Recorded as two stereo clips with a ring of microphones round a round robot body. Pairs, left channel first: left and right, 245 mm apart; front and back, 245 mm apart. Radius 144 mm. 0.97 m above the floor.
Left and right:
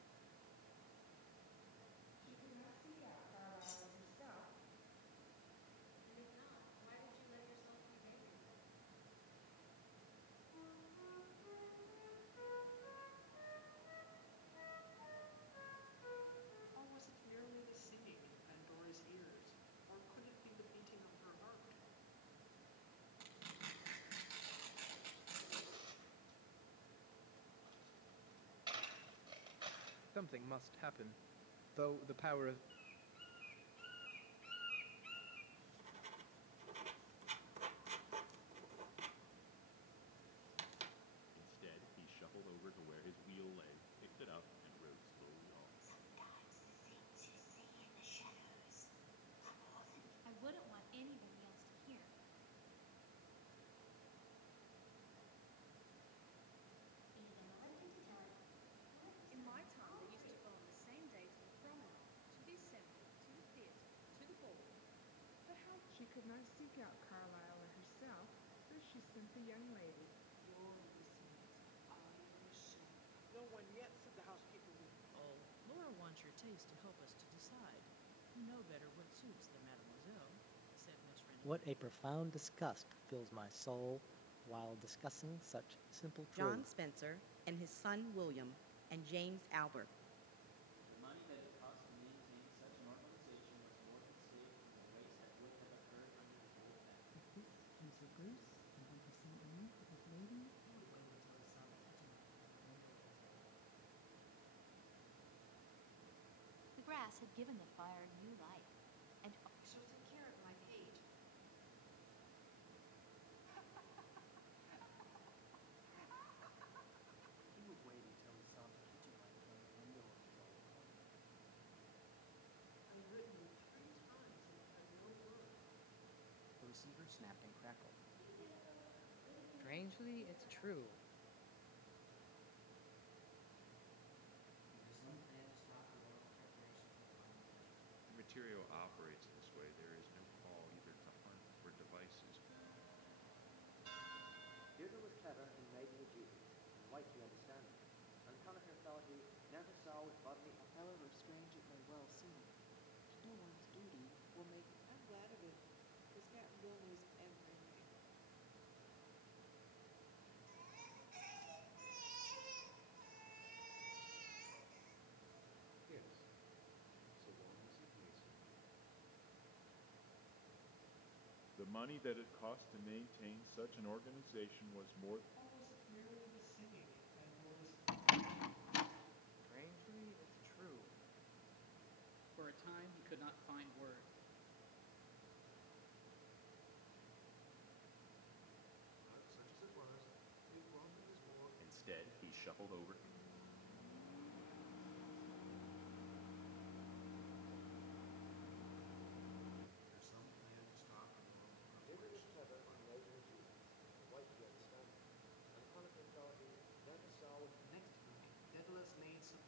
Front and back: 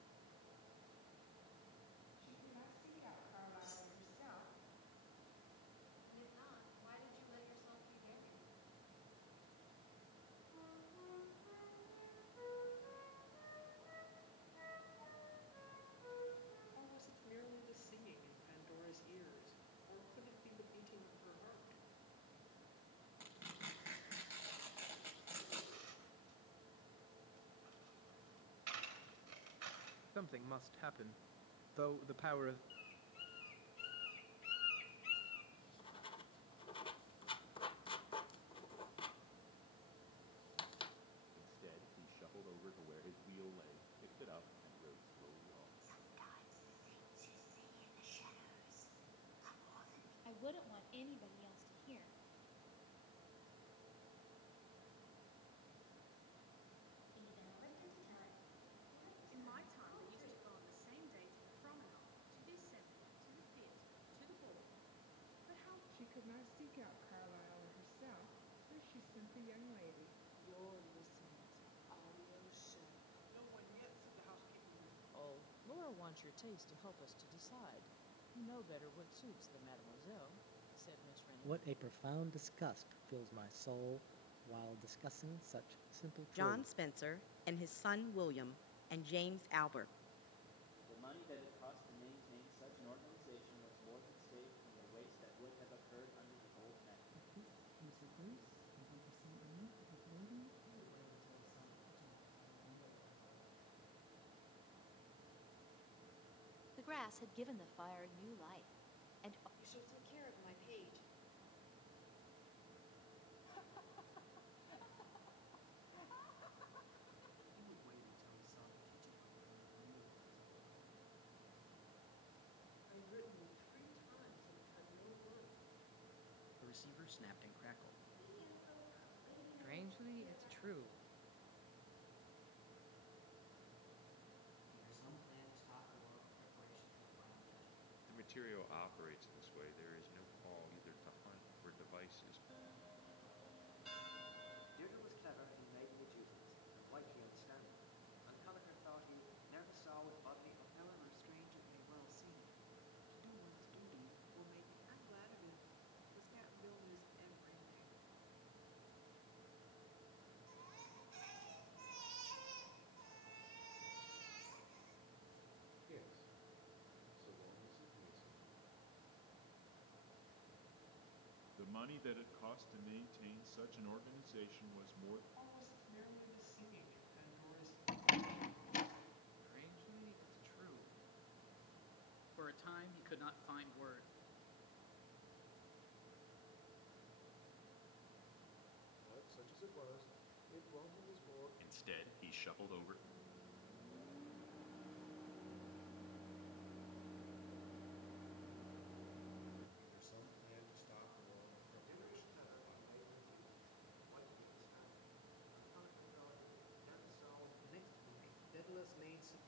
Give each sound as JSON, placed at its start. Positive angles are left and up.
{"t": 2.2, "sound": "a woman speaking", "azimuth_deg": 30, "distance_m": 6.0}
{"t": 3.6, "sound": "cutlery clinking", "azimuth_deg": 75, "distance_m": 3.5}
{"t": 6.0, "sound": "a woman speaking", "azimuth_deg": 35, "distance_m": 6.0}
{"t": 10.5, "sound": "a flute", "azimuth_deg": 80, "distance_m": 8.0}
{"t": 16.8, "sound": "a woman speaking", "azimuth_deg": 60, "distance_m": 3.0}
{"t": 23.2, "sound": "tearing paper", "azimuth_deg": -100, "distance_m": 7.0}
{"t": 25.7, "sound": "dishes clattering", "azimuth_deg": -160, "distance_m": 4.0}
{"t": 30.1, "sound": "a man speaking", "azimuth_deg": -140, "distance_m": 0.6}
{"t": 32.7, "sound": "a bird", "azimuth_deg": 5, "distance_m": 1.0}
{"t": 35.5, "sound": "writing", "azimuth_deg": -55, "distance_m": 0.8}
{"t": 41.4, "sound": "a man speaking", "azimuth_deg": 105, "distance_m": 0.9}
{"t": 45.8, "sound": "whispering", "azimuth_deg": 155, "distance_m": 1.1}
{"t": 50.2, "sound": "a woman speaking", "azimuth_deg": -60, "distance_m": 2.5}
{"t": 57.1, "sound": "a woman speaking", "azimuth_deg": 50, "distance_m": 6.0}
{"t": 59.3, "sound": "a man speaking", "azimuth_deg": -145, "distance_m": 2.5}
{"t": 65.9, "sound": "a woman speaking", "azimuth_deg": 125, "distance_m": 1.5}
{"t": 70.4, "sound": "a woman speaking", "azimuth_deg": -75, "distance_m": 4.0}
{"t": 73.3, "sound": "a woman speaking", "azimuth_deg": -175, "distance_m": 2.5}
{"t": 75.1, "sound": "a woman speaking", "azimuth_deg": -70, "distance_m": 1.1}
{"t": 81.4, "sound": "a man speaking", "azimuth_deg": 180, "distance_m": 0.6}
{"t": 86.3, "sound": "a woman speaking", "azimuth_deg": -40, "distance_m": 0.6}
{"t": 90.9, "sound": "a man speaking", "azimuth_deg": -80, "distance_m": 2.5}
{"t": 97.1, "sound": "a woman speaking", "azimuth_deg": 125, "distance_m": 1.5}
{"t": 100.7, "sound": "a man speaking", "azimuth_deg": 75, "distance_m": 6.0}
{"t": 106.8, "sound": "a woman speaking", "azimuth_deg": -90, "distance_m": 1.2}
{"t": 109.6, "sound": "a woman speaking", "azimuth_deg": -60, "distance_m": 3.5}
{"t": 113.5, "sound": "laughter", "azimuth_deg": -70, "distance_m": 2.5}
{"t": 117.6, "sound": "a man speaking", "azimuth_deg": -175, "distance_m": 3.0}
{"t": 122.9, "sound": "a woman speaking", "azimuth_deg": 50, "distance_m": 3.5}
{"t": 126.6, "sound": "a man speaking", "azimuth_deg": -15, "distance_m": 1.4}
{"t": 128.2, "sound": "a woman speaking", "azimuth_deg": -30, "distance_m": 8.0}
{"t": 129.6, "sound": "a man speaking", "azimuth_deg": 140, "distance_m": 0.6}
{"t": 134.7, "sound": "a man speaking", "azimuth_deg": 40, "distance_m": 7.0}
{"t": 138.0, "sound": "a man speaking", "azimuth_deg": -45, "distance_m": 1.1}
{"t": 142.5, "sound": "a bell", "azimuth_deg": -90, "distance_m": 7.0}
{"t": 144.8, "sound": "a man speaking", "azimuth_deg": -5, "distance_m": 3.0}
{"t": 150.7, "sound": "a woman speaking", "azimuth_deg": 160, "distance_m": 2.5}
{"t": 154.9, "sound": "a woman speaking", "azimuth_deg": -155, "distance_m": 2.5}
{"t": 160.5, "sound": "a baby crying", "azimuth_deg": -145, "distance_m": 3.5}
{"t": 165.9, "sound": "a man speaking", "azimuth_deg": -130, "distance_m": 3.0}
{"t": 171.6, "sound": "a man speaking", "azimuth_deg": 170, "distance_m": 0.9}
{"t": 175.4, "sound": "a woman speaking", "azimuth_deg": 20, "distance_m": 6.0}
{"t": 177.9, "sound": "a door slam", "azimuth_deg": 60, "distance_m": 1.2}
{"t": 179.4, "sound": "a man speaking", "azimuth_deg": -170, "distance_m": 1.8}
{"t": 182.4, "sound": "a man speaking", "azimuth_deg": -30, "distance_m": 1.6}
{"t": 189.0, "sound": "a man speaking", "azimuth_deg": -70, "distance_m": 3.0}
{"t": 191.6, "sound": "a man speaking", "azimuth_deg": -10, "distance_m": 1.4}
{"t": 193.0, "sound": "a microwave", "azimuth_deg": 85, "distance_m": 1.0}
{"t": 199.8, "sound": "a man speaking", "azimuth_deg": -55, "distance_m": 5.0}
{"t": 201.9, "sound": "a man speaking", "azimuth_deg": 155, "distance_m": 4.0}
{"t": 207.6, "sound": "a man speaking", "azimuth_deg": 60, "distance_m": 2.5}